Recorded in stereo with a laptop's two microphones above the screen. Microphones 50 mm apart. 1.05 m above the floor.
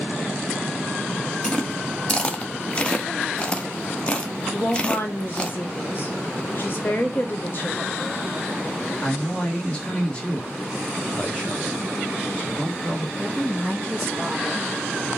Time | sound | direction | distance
1.4 | chewing | 20° left (ahead or behind) | 0.5 m
4.5 | a woman speaking | 45° left (ahead or behind) | 0.8 m
9.0 | a man speaking | 25° left (ahead or behind) | 2 m
13.2 | a woman speaking | 40° left (ahead or behind) | 1.4 m